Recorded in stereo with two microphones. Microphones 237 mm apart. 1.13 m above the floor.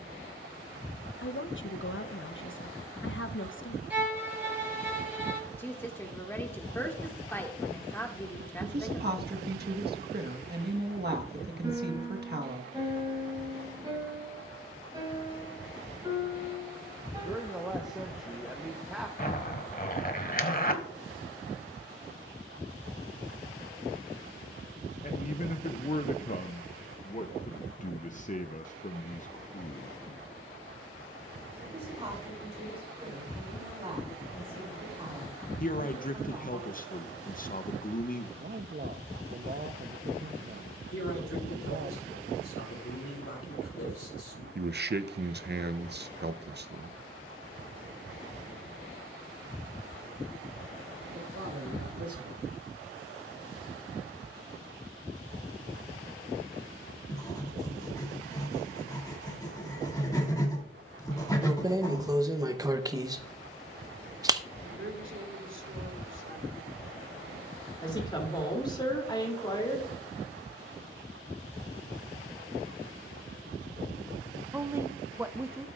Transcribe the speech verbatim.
"I want you to go out now," she said. "I have no son." The two sisters were ready to burst into fight when they saw Beauty dressed This like a apostrophe to his crew, ending in a laugh at the conceit of her tallow. During the last century, at least half And even if it were to come, what could it do to save us from these cruel people? This apostrophe to his crew, ending in a laugh at the conceit of her tallow. Here I drifted helplessly and saw the gloomy white law, the law of Abraham. Here I drifted helplessly and saw the gloomy rocky cliffs. He was shaking his hands helplessly. But Father would not listen. Opening and closing my car keys. The bridge over the storm side. Has he come home, sir? I inquired. Only what with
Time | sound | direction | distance
1.2 | a woman speaking | 55° left (ahead or behind) | 0.8 m
3.9 | a violin | 5° right (ahead or behind) | 5 m
5.5 | a woman speaking | 10° left (ahead or behind) | 1.7 m
8.6 | a woman speaking | 45° right (ahead or behind) | 1.3 m
11.6 | a piano | 15° right (ahead or behind) | 7 m
17.2 | a man speaking | centre (ahead or behind) | 0.8 m
19.2 | a zipper | 35° left (ahead or behind) | 1.1 m
25.0 | a man speaking | 35° left (ahead or behind) | 0.5 m
31.6 | a woman speaking | 25° right (ahead or behind) | 3.5 m
35.6 | a man speaking | 35° left (ahead or behind) | 0.7 m
38.4 | a man speaking | 45° right (ahead or behind) | 0.7 m
40.9 | a man speaking | 75° left (ahead or behind) | 3.5 m
44.5 | a man speaking | 45° right (ahead or behind) | 0.6 m
51.1 | a man speaking | 75° right (ahead or behind) | 2 m
57.1 | writing | 15° left (ahead or behind) | 2.5 m
61.4 | keys jangling | 15° right (ahead or behind) | 0.7 m
64.6 | a woman speaking | 55° right (ahead or behind) | 2.5 m
67.8 | a woman speaking | 20° left (ahead or behind) | 2.5 m
74.5 | a woman speaking | 10° right (ahead or behind) | 0.5 m